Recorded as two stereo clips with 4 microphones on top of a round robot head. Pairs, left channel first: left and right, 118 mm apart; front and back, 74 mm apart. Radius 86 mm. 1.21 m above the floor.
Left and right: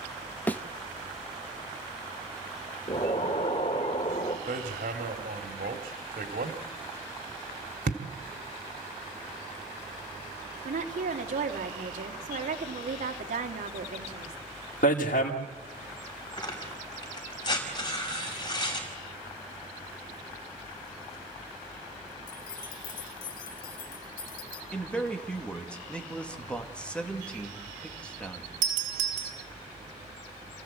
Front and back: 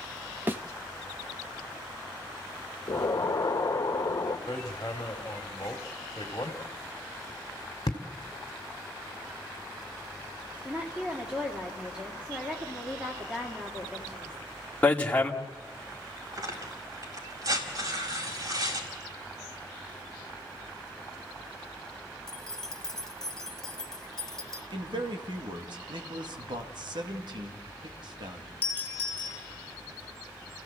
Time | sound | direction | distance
0.5 | a thud | 150° left | 0.5 m
2.9 | an explosion | 40° left | 1.8 m
4.5 | hammering | 70° right | 2 m
10.7 | a woman speaking | 100° right | 2.5 m
14.8 | hammering | 70° left | 2.5 m
16.3 | tearing paper | 145° left | 5 m
22.3 | keys jangling | 80° left | 2 m
24.7 | a man speaking | 170° left | 2.5 m
28.6 | a doorbell | 80° right | 4.5 m